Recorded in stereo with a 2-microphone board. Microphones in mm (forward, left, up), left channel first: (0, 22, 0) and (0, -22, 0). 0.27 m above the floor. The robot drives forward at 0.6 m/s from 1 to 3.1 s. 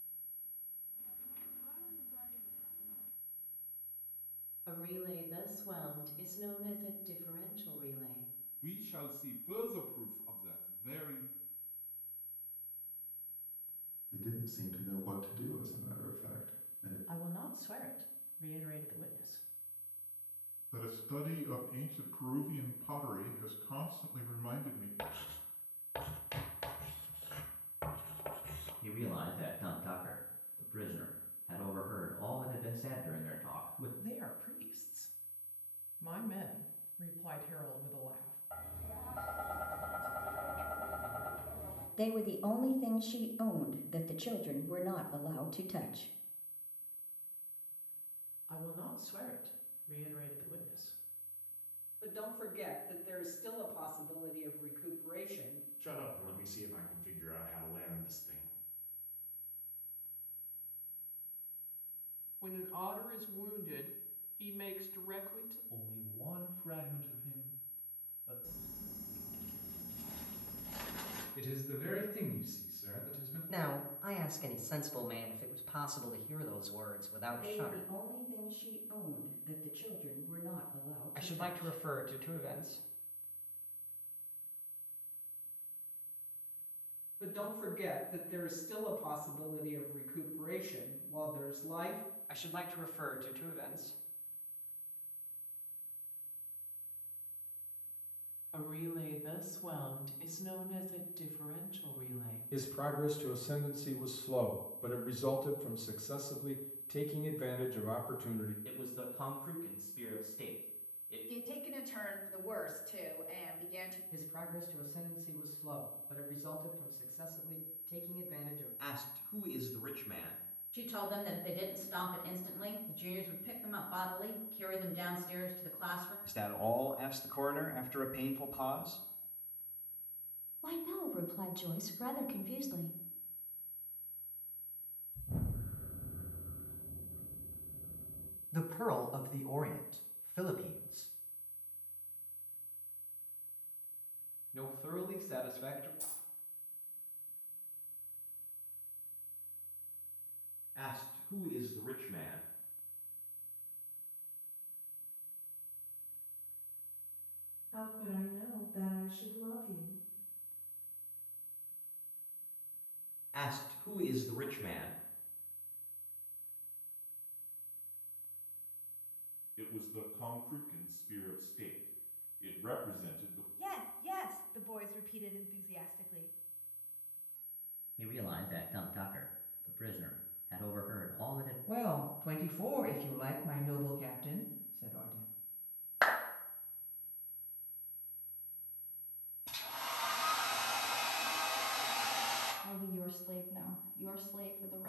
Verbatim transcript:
A relay thus wound is known as a differential relay. We shall see further proof of that very... It didn't seem to know what to do, as a matter of fact. And it... I will not swear it, reiterated the witness. That a study of ancient Peruvian pottery has constantly reminded me... He realized that Tom Tucker, the prisoner, had overheard all that had been said during their talk with... They are priests. My men, replied Harold with a laugh. They were the only things she owned that the children were not allowed to touch. I will not swear it, reiterated the witness. But don't forget that there is still a possibility of recuperation. Shut up and let me see if I can figure out how to land this thing. When an otter is wounded, he makes directly to... Only one fragment of him, but... It is the very thing, you see, sir, that has been... Now, I ask any sensible man if it was possible to hear those words without a shudder. They were the only thing she owned that the children were not allowed to I should touch. Like to refer to two events. But don't forget that there is still a possibility of recuperation while there is life. I should like to refer to two events. A relay thus wound is known as a differential relay. His progress to ascendancy was slow, but it resulted from successively taking advantage of opportunity. It was the Konkruken spear of state. It he had taken a turn for the worse, too, and began to... His progress to ascendancy was slow, but it resulted from successively taking advantage of... Asked, who is the rich man? She told them that if they didn't stomp it instantly, the juniors would pick them up bodily, carry them downstairs to the classroom. Is that all? Asked the coroner after a painful pause. Why, no, replied Joyce, rather confusedly. The Pearl of the Orient, Philippines. No thoroughly satisfactory... Asked, who is the rich man? How could I know that I should love you? Asked, who is the rich man? It was the Konkruken spear of state. It represented the... Yes, yes, the boys repeated enthusiastically. He realized that Tom Tucker, the prisoner, had overheard all that had... Well, twenty-four, if you like, my noble captain, said Arden. I'll be your slave now, your slave for the rest.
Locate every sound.
4.7 s a woman speaking: 20° right (ahead or behind), 3.5 m
8.6 s a man speaking: 55° right (ahead or behind), 2.5 m
14.1 s a man speaking: 10° left (ahead or behind), 3 m
17.1 s a woman speaking: 40° right (ahead or behind), 1.6 m
20.7 s a man speaking: 55° right (ahead or behind), 3 m
25.0 s writing: 85° left, 0.9 m
28.8 s a man speaking: 50° right (ahead or behind), 3 m
34.0 s a woman speaking: 35° left (ahead or behind), 1.5 m
38.5 s tapping: 5° right (ahead or behind), 3 m
42.0 s a woman speaking: 20° left (ahead or behind), 0.9 m
48.5 s a woman speaking: 25° right (ahead or behind), 2.5 m
52.0 s a woman speaking: 30° left (ahead or behind), 1.6 m
55.8 s a man speaking: 25° left (ahead or behind), 2.5 m
62.4 s a woman speaking: 45° right (ahead or behind), 1.3 m
65.7 s a man speaking: 40° right (ahead or behind), 1.9 m
68.4 s crumpling: centre (ahead or behind), 2.5 m
71.3 s a man speaking: 15° right (ahead or behind), 3.5 m
73.5 s a man speaking: 20° right (ahead or behind), 1.1 m
77.4 s a woman speaking: 40° right (ahead or behind), 2 m
81.2 s a man speaking: 25° right (ahead or behind), 0.9 m
87.2 s a woman speaking: 30° right (ahead or behind), 2.5 m
92.3 s a man speaking: centre (ahead or behind), 1.5 m
98.5 s a woman speaking: 15° left (ahead or behind), 2.0 m
102.5 s a man speaking: 15° left (ahead or behind), 1.0 m
108.7 s a man speaking: 25° right (ahead or behind), 1.2 m
111.3 s a woman speaking: 30° left (ahead or behind), 1.8 m
114.1 s a man speaking: 30° right (ahead or behind), 2 m
118.8 s a man speaking: 15° left (ahead or behind), 1.4 m
120.7 s a woman speaking: 50° right (ahead or behind), 3 m
126.2 s a man speaking: 25° left (ahead or behind), 1.0 m
130.6 s a woman speaking: 25° left (ahead or behind), 1.1 m
135.2 s an explosion: 55° right (ahead or behind), 2.0 m
138.5 s a man speaking: 30° right (ahead or behind), 1.1 m
144.5 s a man speaking: 20° right (ahead or behind), 2.5 m
146.0 s a dropped coin: 60° left (ahead or behind), 1.5 m
150.8 s a man speaking: 45° right (ahead or behind), 2.0 m
157.7 s a woman speaking: 45° right (ahead or behind), 4 m
163.3 s a man speaking: 35° left (ahead or behind), 1.4 m
169.6 s a man speaking: 55° right (ahead or behind), 2 m
173.6 s a woman speaking: 20° right (ahead or behind), 0.9 m
178.0 s a man speaking: 50° right (ahead or behind), 1.5 m
181.7 s a woman speaking: 30° right (ahead or behind), 1.4 m
186.0 s a clap: 15° right (ahead or behind), 1.4 m
189.5 s a hair dryer: 10° left (ahead or behind), 2.5 m
192.6 s a woman speaking: 35° right (ahead or behind), 1.7 m